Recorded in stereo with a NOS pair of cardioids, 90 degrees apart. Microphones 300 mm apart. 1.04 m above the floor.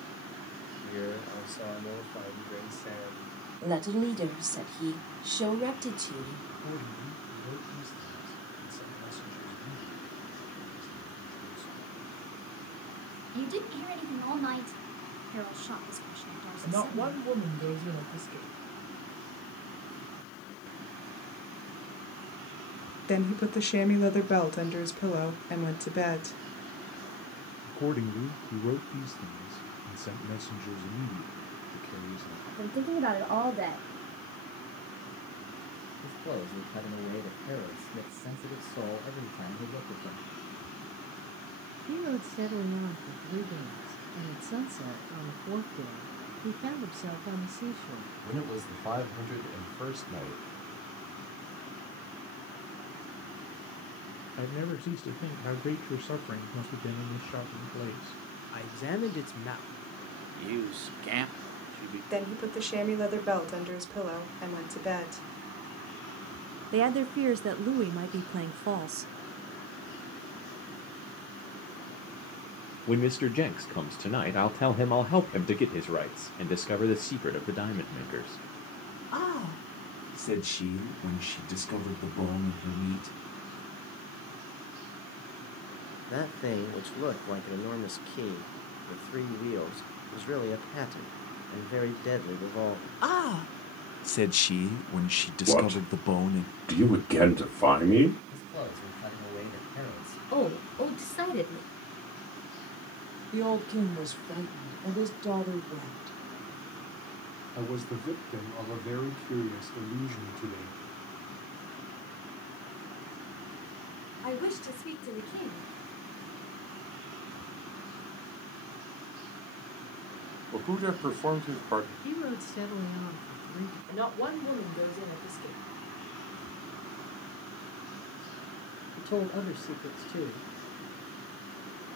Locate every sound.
0.8 s a man speaking: 40° left, 1.0 m; by 3.3 s 5° left, 2 m
3.6 s a woman speaking: 15° right, 1.9 m
6.5 s a man speaking: 40° left, 3 m
13.3 s a woman speaking: 40° right, 1.4 m
16.6 s a woman speaking: 50° right, 1.1 m
23.1 s a woman speaking: 35° left, 1.3 m
27.7 s a man speaking: 35° left, 0.6 m
32.5 s a woman speaking: 30° right, 0.9 m
36.0 s a man speaking: 40° left, 0.9 m
41.9 s a woman speaking: 35° right, 0.6 m
48.2 s a man speaking: straight ahead, 3 m
54.4 s a man speaking: 50° left, 0.7 m
58.5 s a man speaking: 40° left, 0.6 m
60.4 s a man speaking: 65° right, 0.8 m
62.1 s a woman speaking: straight ahead, 2.5 m
66.7 s a woman speaking: 45° right, 0.6 m
72.9 s a man speaking: 25° left, 0.5 m
79.1 s a man speaking: 65° left, 1.6 m
86.1 s a man speaking: 45° left, 0.7 m
93.0 s a man speaking: 50° left, 0.5 m
95.5 s a man speaking: 10° left, 1.7 m
98.3 s a man speaking: 40° left, 3 m
100.3 s a woman speaking: 35° left, 1.4 m
103.3 s a woman speaking: 10° right, 1.8 m
107.5 s a man speaking: 15° left, 2.5 m
114.2 s a woman speaking: 55° left, 2 m
120.5 s a man speaking: 15° right, 1.2 m
122.0 s a woman speaking: 45° left, 0.9 m
123.9 s a woman speaking: 40° left, 3 m
129.0 s a man speaking: 50° left, 0.8 m